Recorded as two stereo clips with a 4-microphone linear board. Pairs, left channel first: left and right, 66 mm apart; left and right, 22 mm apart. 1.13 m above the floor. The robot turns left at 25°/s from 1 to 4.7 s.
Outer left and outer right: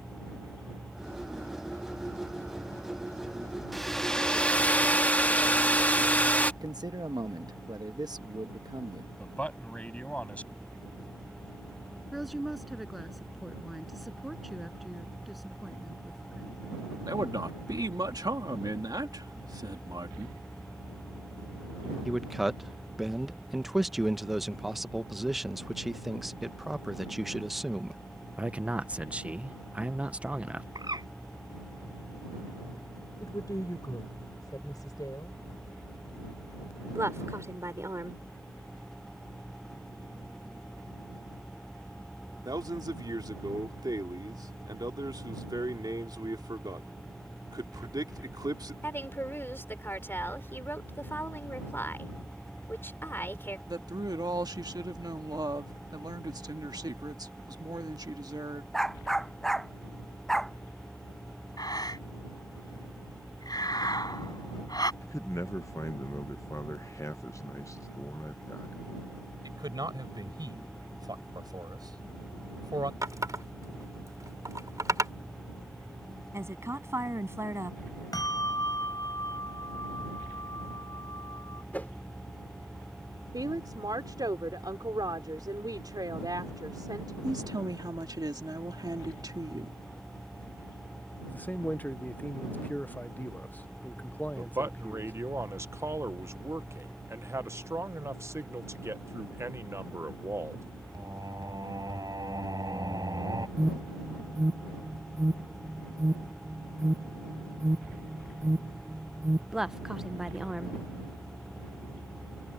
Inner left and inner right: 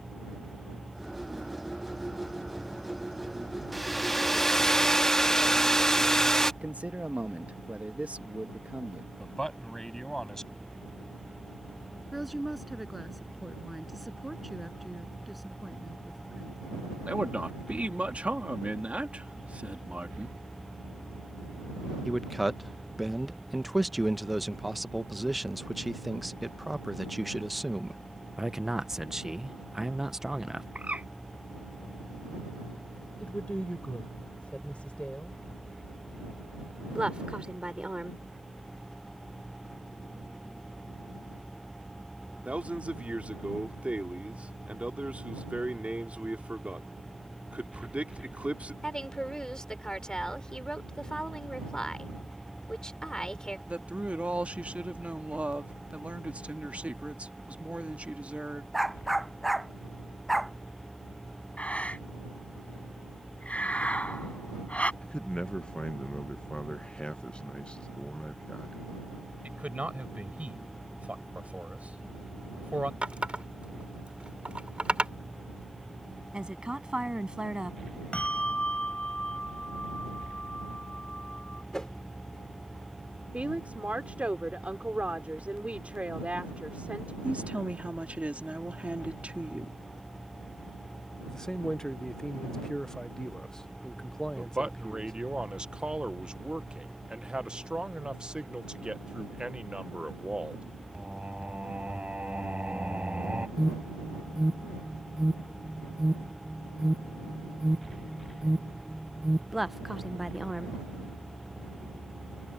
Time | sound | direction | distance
3.7 | a hair dryer | centre (ahead or behind) | ?
6.6 | a man speaking | 85° right | ?
9.2 | a man speaking | 20° left (ahead or behind) | ?
12.1 | a woman speaking | centre (ahead or behind) | ?
17.1 | a man speaking | 80° right | ?
22.1 | a man speaking | centre (ahead or behind) | ?
28.4 | a man speaking | 20° right (ahead or behind) | ?
30.8 | a bird | 85° right | ?
33.2 | a woman speaking | 65° left (ahead or behind) | ?
37.0 | a woman speaking | 45° right (ahead or behind) | ?
42.5 | a man speaking | 85° right | ?
48.8 | a woman speaking | 35° left (ahead or behind) | ?
53.7 | a woman speaking | 80° right | ?
58.7 | a dog barking | 5° left (ahead or behind) | ?
61.6 | breathing | 85° left | ?
65.0 | a man speaking | 50° left (ahead or behind) | ?
69.4 | a man speaking | 90° right | ?
73.0 | a running tap | 60° right (ahead or behind) | ?
76.3 | a woman speaking | 40° right (ahead or behind) | ?
78.1 | a bell | 65° left (ahead or behind) | ?
81.7 | a whoosh | 25° left (ahead or behind) | ?
83.3 | a woman speaking | 80° right | ?
87.2 | a woman speaking | 80° right | ?
91.3 | a man speaking | 25° left (ahead or behind) | ?
94.4 | a man speaking | 45° right (ahead or behind) | ?
100.9 | singing | 70° right (ahead or behind) | ?
103.6 | an alarm | 45° right (ahead or behind) | ?
109.5 | a woman speaking | 5° right (ahead or behind) | ?